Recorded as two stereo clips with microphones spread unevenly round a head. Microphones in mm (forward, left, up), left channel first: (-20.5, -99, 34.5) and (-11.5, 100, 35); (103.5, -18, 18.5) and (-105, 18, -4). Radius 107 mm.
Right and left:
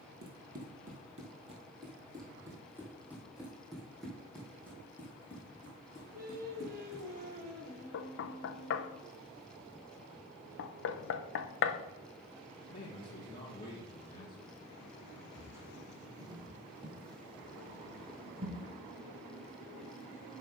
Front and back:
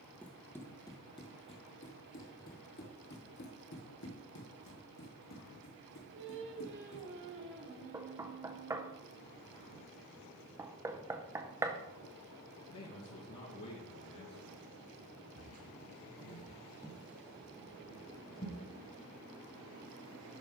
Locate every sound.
0.2 s running footsteps: 65° left, 1.6 m; by 7.1 s 20° right, 3.5 m
6.1 s singing: 135° left, 1.7 m
7.9 s knocking: 115° right, 0.6 m
12.7 s a man speaking: 25° right, 1.6 m
15.4 s footsteps: 155° left, 1.5 m; by 18.6 s 35° left, 1.6 m